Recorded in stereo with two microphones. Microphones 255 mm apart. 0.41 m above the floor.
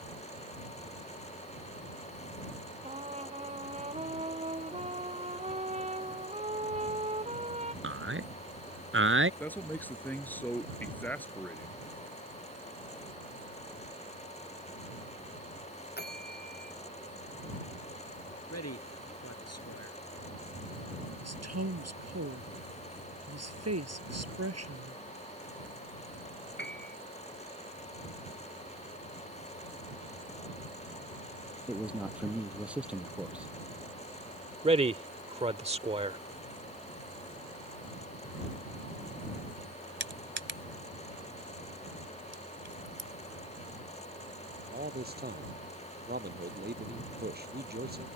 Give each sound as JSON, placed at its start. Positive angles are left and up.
{"t": 2.8, "sound": "a trumpet", "side_deg": -25}
{"t": 7.8, "sound": "a man speaking", "side_deg": -50}
{"t": 9.4, "sound": "a man speaking", "side_deg": 5}
{"t": 16.0, "sound": "a bell", "side_deg": 40}
{"t": 18.5, "sound": "a man speaking", "side_deg": 75}
{"t": 21.2, "sound": "a woman speaking", "side_deg": -80}
{"t": 26.6, "sound": "a piano", "side_deg": 45}
{"t": 31.7, "sound": "a man speaking", "side_deg": -5}
{"t": 34.6, "sound": "a man speaking", "side_deg": -25}
{"t": 40.0, "sound": "crushing", "side_deg": -45}
{"t": 44.7, "sound": "a man speaking", "side_deg": -40}